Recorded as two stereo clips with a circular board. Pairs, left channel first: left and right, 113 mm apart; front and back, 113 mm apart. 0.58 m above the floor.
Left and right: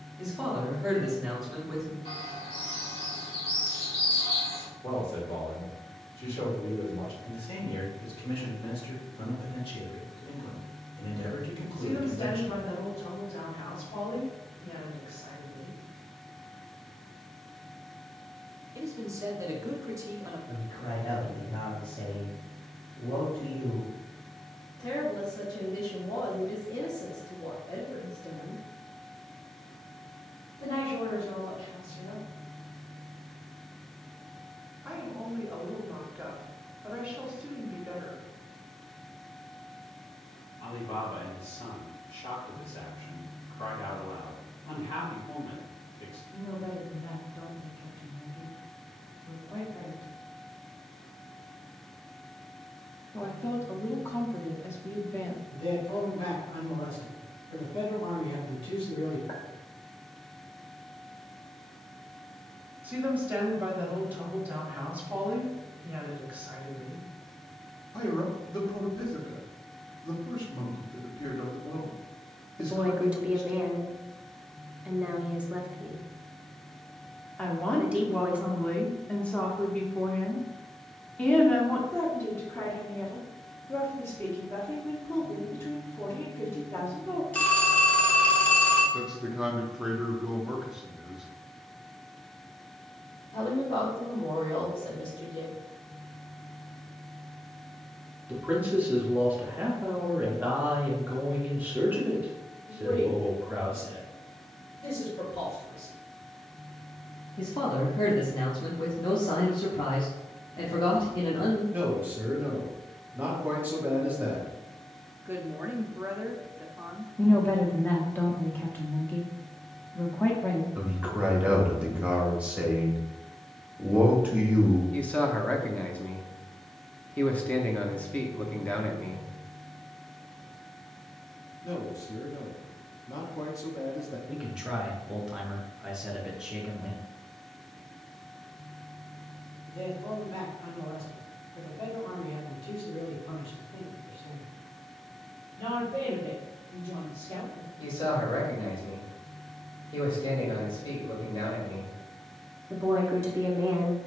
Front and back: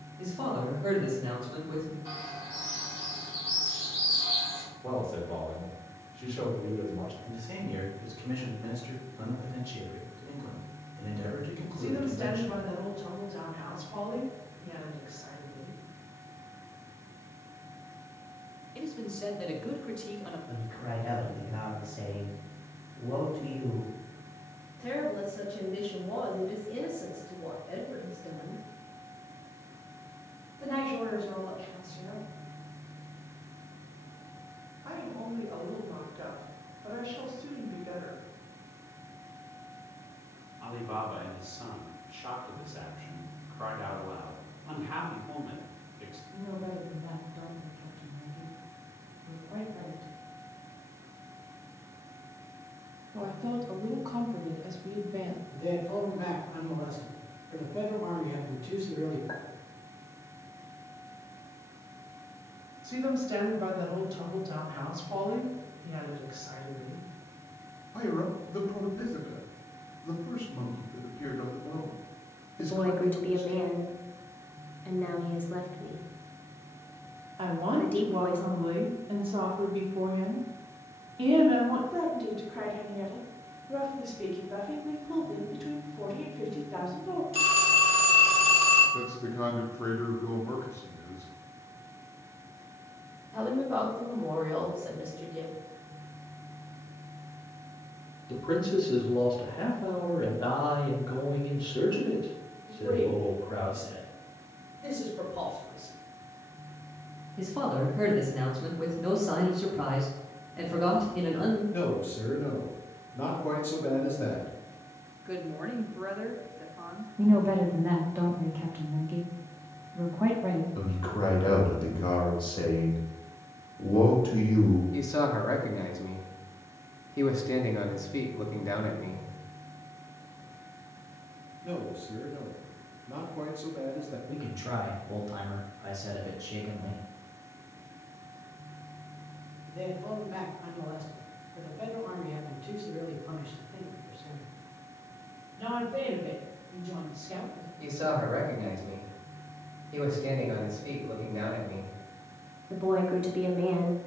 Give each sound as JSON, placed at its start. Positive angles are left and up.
{"t": 0.2, "sound": "a man speaking", "azimuth_deg": -175, "distance_m": 1.5}
{"t": 2.0, "sound": "a bird", "azimuth_deg": 115, "distance_m": 2.0}
{"t": 4.8, "sound": "a man speaking", "azimuth_deg": 80, "distance_m": 2.0}
{"t": 7.2, "sound": "a man speaking", "azimuth_deg": 115, "distance_m": 1.8}
{"t": 11.8, "sound": "a woman speaking", "azimuth_deg": 120, "distance_m": 2.0}
{"t": 18.8, "sound": "a man speaking", "azimuth_deg": -75, "distance_m": 0.7}
{"t": 20.5, "sound": "a man speaking", "azimuth_deg": 95, "distance_m": 1.3}
{"t": 24.8, "sound": "a woman speaking", "azimuth_deg": 70, "distance_m": 0.8}
{"t": 30.6, "sound": "a woman speaking", "azimuth_deg": 75, "distance_m": 2.0}
{"t": 34.8, "sound": "a woman speaking", "azimuth_deg": -160, "distance_m": 1.5}
{"t": 40.6, "sound": "a man speaking", "azimuth_deg": 105, "distance_m": 2.0}
{"t": 46.3, "sound": "a woman speaking", "azimuth_deg": 135, "distance_m": 1.6}
{"t": 53.1, "sound": "a woman speaking", "azimuth_deg": 145, "distance_m": 0.7}
{"t": 55.5, "sound": "a man speaking", "azimuth_deg": 55, "distance_m": 2.0}
{"t": 59.3, "sound": "a clink", "azimuth_deg": 45, "distance_m": 1.0}
{"t": 62.8, "sound": "a woman speaking", "azimuth_deg": -160, "distance_m": 1.2}
{"t": 67.9, "sound": "a man speaking", "azimuth_deg": 55, "distance_m": 1.4}
{"t": 72.6, "sound": "a woman speaking", "azimuth_deg": -35, "distance_m": 0.6}
{"t": 77.4, "sound": "a woman speaking", "azimuth_deg": 165, "distance_m": 0.9}
{"t": 81.9, "sound": "a woman speaking", "azimuth_deg": 90, "distance_m": 1.2}
{"t": 87.3, "sound": "a phone ringing", "azimuth_deg": 165, "distance_m": 1.0}
{"t": 88.9, "sound": "a man speaking", "azimuth_deg": -15, "distance_m": 0.6}
{"t": 93.3, "sound": "a woman speaking", "azimuth_deg": 110, "distance_m": 1.5}
{"t": 98.3, "sound": "a man speaking", "azimuth_deg": -25, "distance_m": 1.2}
{"t": 102.7, "sound": "a man speaking", "azimuth_deg": 115, "distance_m": 2.0}
{"t": 107.4, "sound": "a man speaking", "azimuth_deg": 95, "distance_m": 0.7}
{"t": 111.7, "sound": "a man speaking", "azimuth_deg": -45, "distance_m": 1.1}
{"t": 115.2, "sound": "a woman speaking", "azimuth_deg": -120, "distance_m": 0.6}
{"t": 117.2, "sound": "a woman speaking", "azimuth_deg": 135, "distance_m": 0.7}
{"t": 120.8, "sound": "a man speaking", "azimuth_deg": -20, "distance_m": 1.0}
{"t": 124.9, "sound": "a man speaking", "azimuth_deg": 20, "distance_m": 0.6}
{"t": 131.6, "sound": "a man speaking", "azimuth_deg": 120, "distance_m": 0.8}
{"t": 134.3, "sound": "a man speaking", "azimuth_deg": -165, "distance_m": 0.9}
{"t": 139.7, "sound": "a man speaking", "azimuth_deg": 110, "distance_m": 1.5}
{"t": 145.6, "sound": "a woman speaking", "azimuth_deg": 100, "distance_m": 1.9}
{"t": 147.8, "sound": "a man speaking", "azimuth_deg": 130, "distance_m": 2.0}
{"t": 152.7, "sound": "a woman speaking", "azimuth_deg": -115, "distance_m": 1.2}